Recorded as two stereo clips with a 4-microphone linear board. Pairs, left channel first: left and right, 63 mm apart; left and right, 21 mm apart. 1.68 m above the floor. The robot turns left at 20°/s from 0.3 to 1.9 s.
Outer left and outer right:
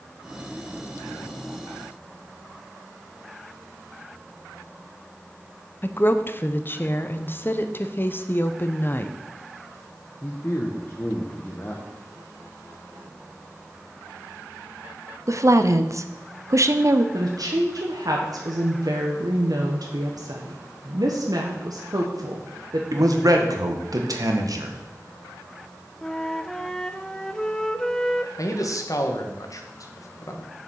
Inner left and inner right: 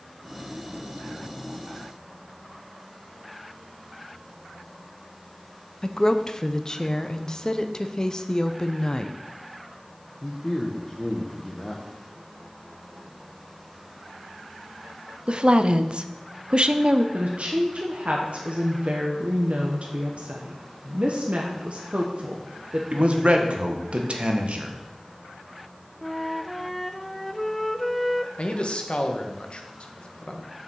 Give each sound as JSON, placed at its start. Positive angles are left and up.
{"t": 5.8, "sound": "a woman speaking", "side_deg": 35, "distance_m": 0.7}
{"t": 10.2, "sound": "a man speaking", "side_deg": 30, "distance_m": 1.3}
{"t": 15.3, "sound": "a woman speaking", "side_deg": -55, "distance_m": 0.7}
{"t": 17.1, "sound": "a woman speaking", "side_deg": -75, "distance_m": 1.2}
{"t": 22.9, "sound": "a man speaking", "side_deg": -70, "distance_m": 1.5}
{"t": 26.0, "sound": "a flute", "side_deg": 10, "distance_m": 0.6}
{"t": 28.4, "sound": "a man speaking", "side_deg": 60, "distance_m": 1.3}